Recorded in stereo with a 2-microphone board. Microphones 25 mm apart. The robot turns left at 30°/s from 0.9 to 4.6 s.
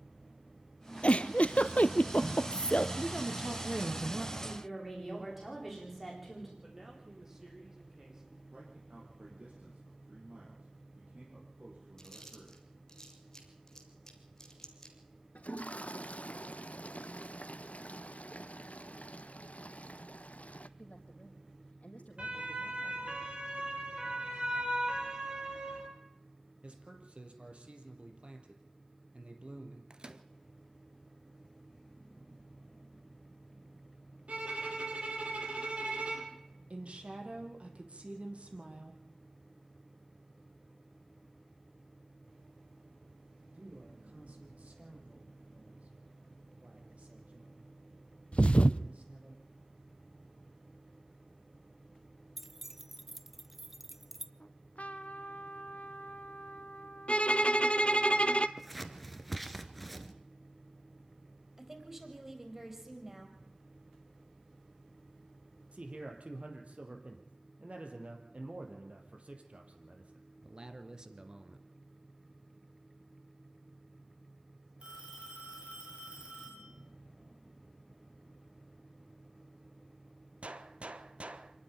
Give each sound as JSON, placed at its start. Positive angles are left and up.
{"t": 1.0, "sound": "a giggle", "azimuth_deg": 115, "distance_m": 0.9}
{"t": 3.0, "sound": "a man speaking", "azimuth_deg": -15, "distance_m": 2.5}
{"t": 4.4, "sound": "a woman speaking", "side_deg": -10, "distance_m": 8.5}
{"t": 6.6, "sound": "a man speaking", "side_deg": -20, "distance_m": 5.0}
{"t": 8.5, "sound": "a man speaking", "side_deg": -70, "distance_m": 4.0}
{"t": 12.0, "sound": "chewing", "side_deg": 25, "distance_m": 3.0}
{"t": 15.3, "sound": "a toilet flushing", "side_deg": 75, "distance_m": 0.7}
{"t": 20.8, "sound": "a woman speaking", "side_deg": 70, "distance_m": 4.0}
{"t": 22.2, "sound": "a siren", "side_deg": -55, "distance_m": 3.5}
{"t": 26.6, "sound": "a man speaking", "side_deg": -55, "distance_m": 3.5}
{"t": 29.9, "sound": "a microwave", "side_deg": -35, "distance_m": 1.1}
{"t": 34.3, "sound": "a violin", "side_deg": -65, "distance_m": 3.5}
{"t": 36.7, "sound": "a woman speaking", "side_deg": -55, "distance_m": 3.0}
{"t": 43.5, "sound": "a man speaking", "side_deg": -65, "distance_m": 4.5}
{"t": 48.3, "sound": "a thud", "side_deg": 50, "distance_m": 0.6}
{"t": 52.4, "sound": "keys jangling", "side_deg": -10, "distance_m": 0.8}
{"t": 54.4, "sound": "a trumpet", "side_deg": 70, "distance_m": 1.0}
{"t": 57.1, "sound": "a violin", "side_deg": 55, "distance_m": 0.8}
{"t": 58.6, "sound": "scissors", "side_deg": 0, "distance_m": 1.5}
{"t": 61.6, "sound": "a woman speaking", "side_deg": -15, "distance_m": 4.0}
{"t": 65.7, "sound": "a man speaking", "side_deg": -60, "distance_m": 3.5}
{"t": 70.4, "sound": "a man speaking", "side_deg": -30, "distance_m": 1.5}
{"t": 74.8, "sound": "a phone ringing", "side_deg": -45, "distance_m": 8.5}
{"t": 80.4, "sound": "a gunshot", "side_deg": -60, "distance_m": 0.9}